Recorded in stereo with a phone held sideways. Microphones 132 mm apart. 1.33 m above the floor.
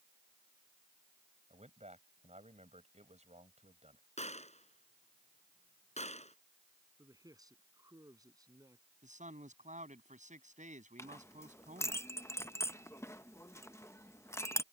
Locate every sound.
1.5 s a man speaking: 55° right (ahead or behind)
4.2 s a gunshot: 60° left (ahead or behind)
7.0 s a man speaking: 25° right (ahead or behind)
9.0 s a man speaking: 65° right (ahead or behind)
11.0 s a clink: 20° left (ahead or behind)